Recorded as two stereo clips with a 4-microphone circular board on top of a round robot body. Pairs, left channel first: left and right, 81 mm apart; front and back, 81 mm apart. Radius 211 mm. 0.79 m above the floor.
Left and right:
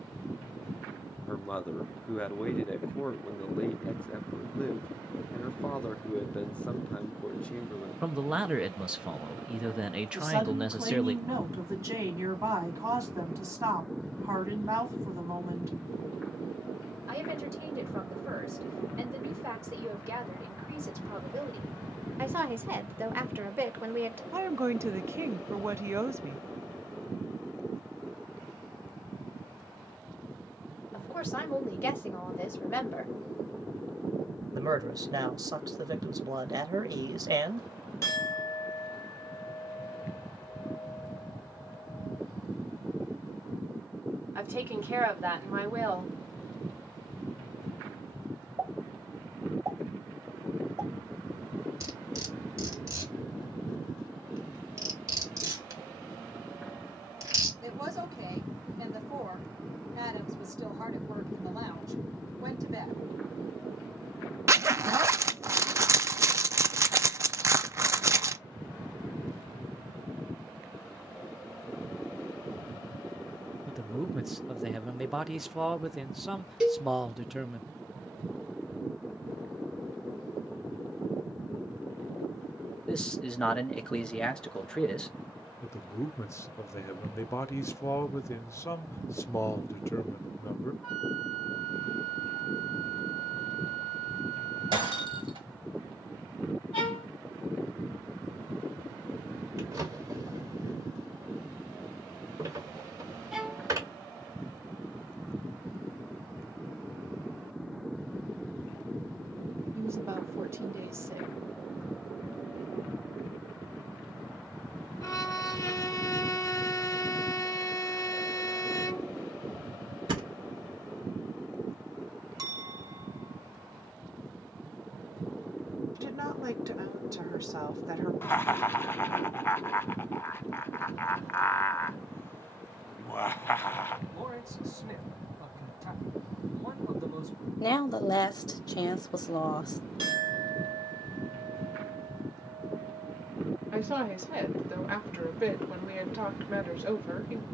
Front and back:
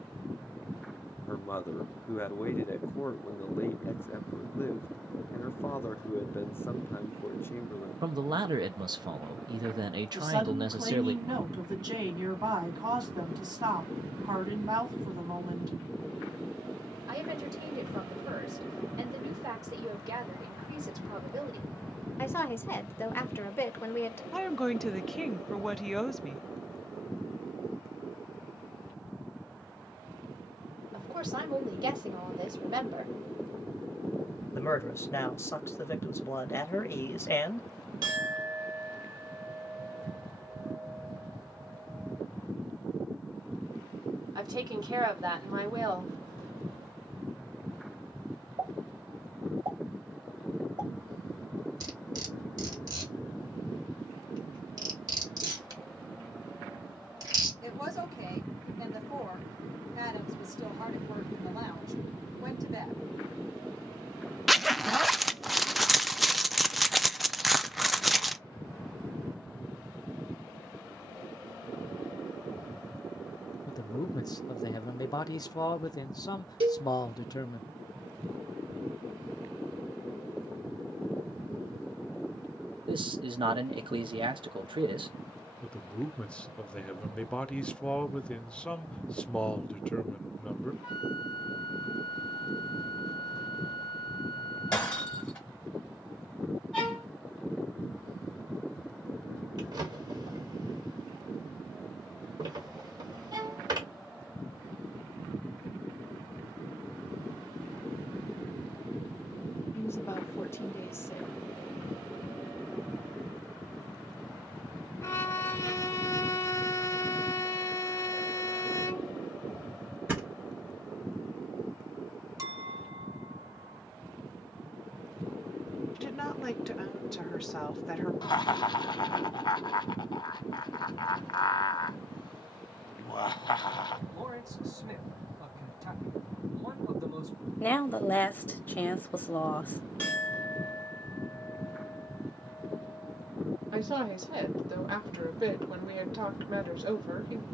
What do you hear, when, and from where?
1.3 s a man speaking: 30° left, 0.7 m
8.0 s a man speaking: 165° right, 0.6 m
10.1 s a woman speaking: 140° right, 1.7 m
17.1 s a woman speaking: 140° right, 1.7 m
22.2 s a woman speaking: 45° right, 0.9 m
24.3 s a woman speaking: 85° right, 0.6 m
30.9 s a woman speaking: 150° left, 1.3 m
34.5 s a man speaking: 55° right, 0.9 m
38.0 s a clink: 145° left, 1.0 m
44.4 s a woman speaking: 150° right, 1.7 m
48.6 s a pop: 145° right, 1.6 m
51.8 s cutlery clinking: 140° right, 1.6 m
57.6 s a woman speaking: 135° right, 1.7 m
64.5 s a zipper: 90° right, 0.6 m
73.7 s a man speaking: 5° right, 0.5 m
76.6 s a cowbell: 175° right, 1.0 m
82.9 s a man speaking: 170° left, 0.7 m
85.6 s a man speaking: 70° left, 0.8 m
90.8 s a flute: 175° left, 0.5 m
94.7 s breaking glass: 80° right, 1.2 m
96.7 s a violin: 90° left, 0.8 m
99.6 s a drawer: 140° right, 1.5 m
103.3 s a violin: 175° right, 0.9 m
109.8 s a woman speaking: 50° right, 1.0 m
115.0 s a violin: 50° left, 0.7 m
120.1 s a thud: 110° right, 1.1 m
122.4 s a clink: 135° right, 1.4 m
126.0 s a woman speaking: 85° right, 1.2 m
128.2 s laughter: 30° left, 0.6 m
134.1 s a man speaking: 135° right, 1.7 m
137.6 s a woman speaking: 65° left, 0.8 m
140.0 s a clink: 70° right, 0.9 m
143.7 s a woman speaking: 155° right, 1.4 m